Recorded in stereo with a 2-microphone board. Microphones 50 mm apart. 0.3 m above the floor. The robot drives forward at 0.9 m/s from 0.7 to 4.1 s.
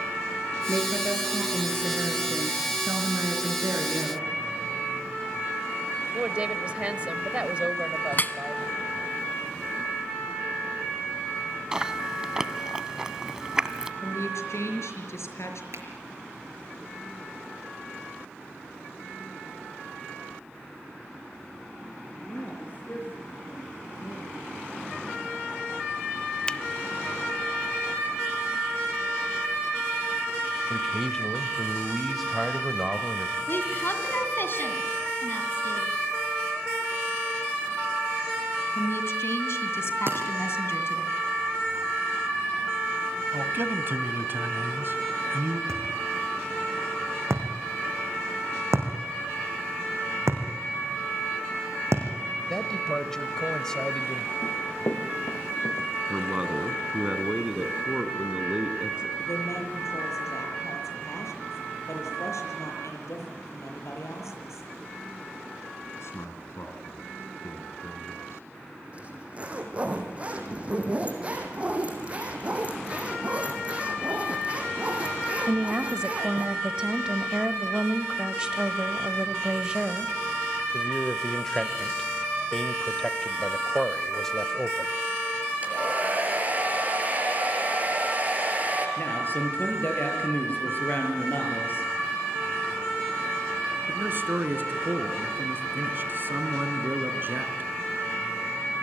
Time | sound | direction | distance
0.7 | a woman speaking | 45° right (ahead or behind) | 6 m
6.1 | a woman speaking | 25° right (ahead or behind) | 1.0 m
8.1 | dripping | 40° left (ahead or behind) | 0.9 m
11.7 | chewing | 15° right (ahead or behind) | 0.8 m
14.0 | a woman speaking | 70° left (ahead or behind) | 5 m
15.7 | a finger snap | 70° right (ahead or behind) | 5 m
22.2 | a woman speaking | 45° left (ahead or behind) | 4.5 m
26.5 | a finger snap | 20° left (ahead or behind) | 0.7 m
30.7 | a man speaking | centre (ahead or behind) | 1.1 m
33.5 | a woman speaking | 50° left (ahead or behind) | 3 m
38.8 | a woman speaking | 65° left (ahead or behind) | 3 m
40.1 | breaking glass | 50° right (ahead or behind) | 5 m
43.3 | a man speaking | 50° right (ahead or behind) | 1.6 m
45.7 | a thud | 75° right (ahead or behind) | 4.5 m
52.5 | a man speaking | 15° left (ahead or behind) | 0.9 m
54.4 | running footsteps | 85° left | 3 m
56.1 | a man speaking | 20° right (ahead or behind) | 2.5 m
59.2 | a woman speaking | 80° left | 7.5 m
66.0 | a man speaking | 70° left (ahead or behind) | 2.5 m
68.9 | a zipper | 30° right (ahead or behind) | 4 m
75.5 | a woman speaking | 15° right (ahead or behind) | 0.9 m
80.7 | a man speaking | 10° left (ahead or behind) | 0.9 m
85.6 | a hair dryer | 35° right (ahead or behind) | 5 m
89.0 | a man speaking | 40° left (ahead or behind) | 5.5 m
93.9 | a man speaking | 45° right (ahead or behind) | 3 m